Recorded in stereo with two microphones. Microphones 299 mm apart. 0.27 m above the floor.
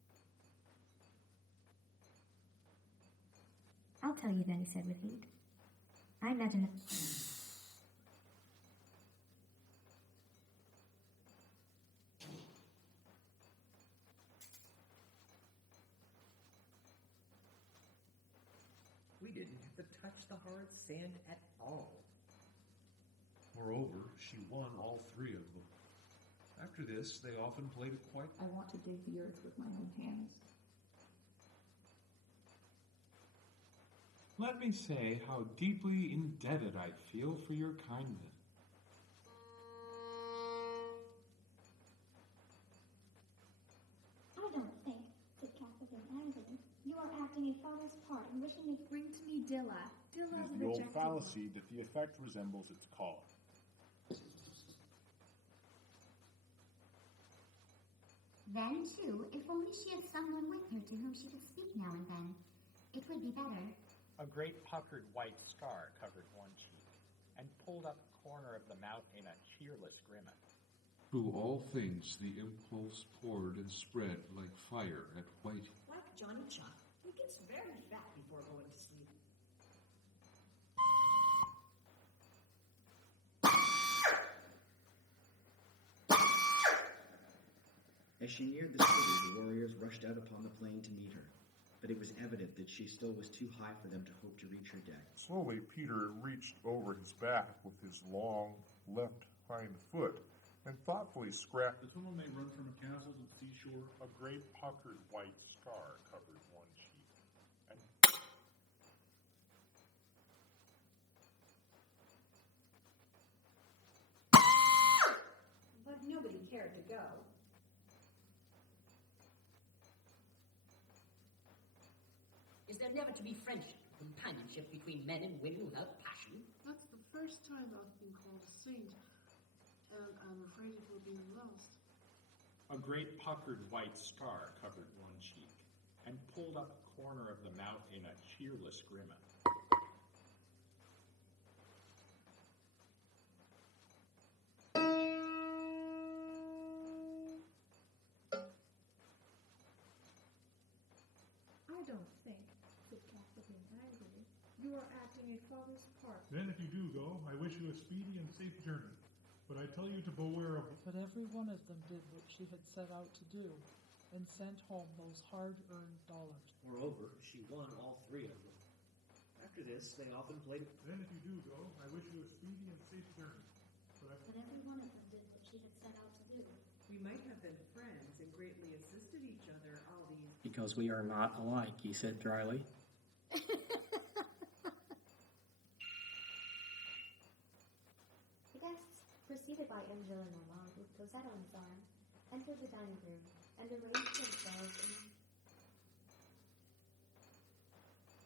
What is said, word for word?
I'll tell you then, he said with heat. I imagine that... We didn't have to touch the hard sand at all. Moreover, she won all three of them. After this, they often played it quite... I want to dig the earth with my own hands. Let me say how deeply indebted I feel for your kindness. I don't think, said Catherine angrily, you are acting a father's part in wishing to bring to me Dilla. Dilla is the old fallacy one. That the effect resembles its cause. Then, too, if only she had someone with her to whom she could speak now and then, it would be better. A great puckered white scar covered one cheek, and pulled up the corner of the mouth in a cheerless grimace. Through all things the impulse poured and spread like fire at Whitey. Like Johnny Chuck, he gets very fat before going to sleep. As she neared the city, the warriors rushed out upon the plain to meet her. But it was evident that she still was too high for them to hope to reach her deck. Slowly, Peter reached over his back with his long left hind foot and thoughtfully scratched. As someone may run from a castle to the seashore, a great puckered white scar covered one cheek. And but nobody cared to go. Is there never to be friendship and companionship between men and women without passion? That's the first time I've been called a saint, and I'm afraid it will be lost. A great puckered white scar covered one cheek, and pulled up the corner of the mouth in a cheerless grimace. I don't think, said Catherine angrily, you are acting a father's part. Then if you do go, I wish you a speedy and safe journey. But I tell you to beware of... But every one of them did what she had set out to do, and sent home those hard-earned dollars. Moreover, she won all three of them. After this, they often played... Then if you do go, I wish you a speedy and safe journey. But, I... but every one of them did what she had set out to do. We might have been friends and greatly assisted each other all these... Because we are not alike, he said dryly. The guests, preceded by Angela and Normand with Cosette on his arm, entered the dining room and arranged themselves in...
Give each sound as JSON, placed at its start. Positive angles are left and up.
{"t": 4.0, "sound": "a woman speaking", "side_deg": -5, "distance_m": 2.0}
{"t": 6.8, "sound": "laughter", "side_deg": 0, "distance_m": 1.9}
{"t": 12.2, "sound": "an explosion", "side_deg": 0, "distance_m": 5.0}
{"t": 14.4, "sound": "a camera shutter", "side_deg": 25, "distance_m": 7.5}
{"t": 19.2, "sound": "a man speaking", "side_deg": 5, "distance_m": 3.5}
{"t": 23.5, "sound": "a man speaking", "side_deg": 35, "distance_m": 1.7}
{"t": 28.4, "sound": "a woman speaking", "side_deg": 25, "distance_m": 8.0}
{"t": 34.4, "sound": "a man speaking", "side_deg": -20, "distance_m": 2.0}
{"t": 39.3, "sound": "a violin", "side_deg": 10, "distance_m": 9.5}
{"t": 44.4, "sound": "a woman speaking", "side_deg": 25, "distance_m": 8.0}
{"t": 48.9, "sound": "a woman speaking", "side_deg": 30, "distance_m": 3.5}
{"t": 50.3, "sound": "a man speaking", "side_deg": -25, "distance_m": 1.1}
{"t": 54.1, "sound": "writing", "side_deg": 15, "distance_m": 5.0}
{"t": 58.5, "sound": "a woman speaking", "side_deg": -50, "distance_m": 2.0}
{"t": 64.2, "sound": "a man speaking", "side_deg": 5, "distance_m": 1.2}
{"t": 71.1, "sound": "a man speaking", "side_deg": 15, "distance_m": 1.9}
{"t": 75.9, "sound": "a man speaking", "side_deg": 50, "distance_m": 6.5}
{"t": 80.8, "sound": "a flute", "side_deg": -15, "distance_m": 0.6}
{"t": 83.4, "sound": "a drill", "side_deg": -15, "distance_m": 7.5}
{"t": 88.2, "sound": "a man speaking", "side_deg": 40, "distance_m": 3.5}
{"t": 95.2, "sound": "a man speaking", "side_deg": -10, "distance_m": 0.9}
{"t": 101.8, "sound": "a man speaking", "side_deg": 45, "distance_m": 3.5}
{"t": 104.0, "sound": "a man speaking", "side_deg": -5, "distance_m": 1.2}
{"t": 108.0, "sound": "breaking glass", "side_deg": 40, "distance_m": 1.0}
{"t": 114.3, "sound": "a drill", "side_deg": 60, "distance_m": 1.5}
{"t": 115.7, "sound": "a woman speaking", "side_deg": -25, "distance_m": 8.5}
{"t": 122.7, "sound": "a man speaking", "side_deg": 55, "distance_m": 4.0}
{"t": 126.6, "sound": "a woman speaking", "side_deg": 55, "distance_m": 2.5}
{"t": 132.7, "sound": "a man speaking", "side_deg": 25, "distance_m": 3.0}
{"t": 139.4, "sound": "frying", "side_deg": -15, "distance_m": 0.5}
{"t": 144.8, "sound": "a piano", "side_deg": 15, "distance_m": 0.8}
{"t": 148.3, "sound": "a cowbell", "side_deg": -15, "distance_m": 0.6}
{"t": 151.7, "sound": "a woman speaking", "side_deg": -45, "distance_m": 3.5}
{"t": 156.3, "sound": "a man speaking", "side_deg": -50, "distance_m": 2.5}
{"t": 160.8, "sound": "a woman speaking", "side_deg": -15, "distance_m": 1.4}
{"t": 166.6, "sound": "a man speaking", "side_deg": -25, "distance_m": 4.0}
{"t": 170.8, "sound": "a man speaking", "side_deg": -10, "distance_m": 3.5}
{"t": 174.3, "sound": "a woman speaking", "side_deg": 50, "distance_m": 5.5}
{"t": 176.9, "sound": "a woman speaking", "side_deg": 40, "distance_m": 5.0}
{"t": 180.4, "sound": "a man speaking", "side_deg": -40, "distance_m": 1.1}
{"t": 183.3, "sound": "a giggle", "side_deg": -15, "distance_m": 0.8}
{"t": 185.8, "sound": "a phone ringing", "side_deg": 0, "distance_m": 7.0}
{"t": 188.5, "sound": "a woman speaking", "side_deg": -10, "distance_m": 5.0}
{"t": 193.9, "sound": "a dropped coin", "side_deg": 35, "distance_m": 3.0}